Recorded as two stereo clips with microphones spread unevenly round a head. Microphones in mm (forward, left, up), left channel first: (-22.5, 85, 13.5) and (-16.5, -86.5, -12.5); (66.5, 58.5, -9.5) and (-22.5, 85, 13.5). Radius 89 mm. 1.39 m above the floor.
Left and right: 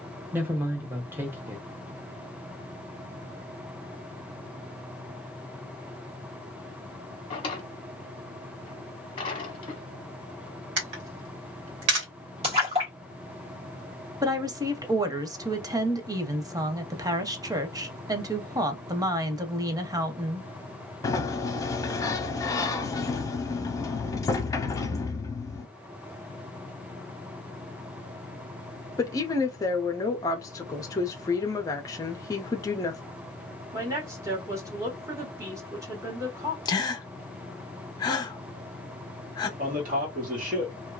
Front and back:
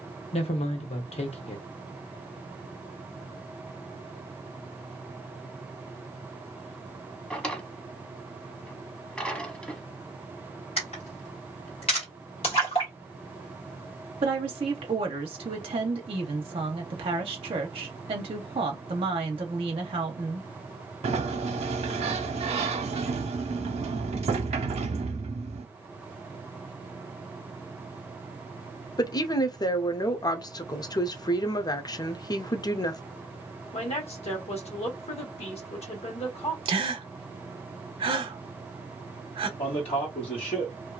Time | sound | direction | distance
0.3 | a man speaking | 5° right | 0.8 m
7.3 | a drawer | 70° left | 0.9 m
10.8 | a camera shutter | 60° right | 1.5 m
12.4 | a splash | 30° right | 1.4 m
14.2 | a woman speaking | 160° right | 0.6 m
21.0 | a sliding door | 165° left | 0.7 m
29.0 | a woman speaking | 15° left | 0.6 m
33.7 | a woman speaking | 15° right | 1.3 m
36.6 | a gasp | 155° left | 0.6 m
39.6 | a man speaking | 45° right | 1.5 m